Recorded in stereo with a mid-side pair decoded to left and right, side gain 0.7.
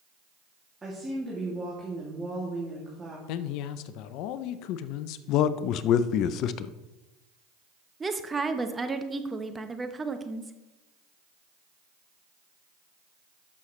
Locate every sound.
0.8 s a woman speaking: 15° right, 2.5 m
3.3 s a man speaking: 65° left, 0.5 m
5.3 s a man speaking: 55° left, 0.5 m
8.0 s a woman speaking: 15° right, 1.0 m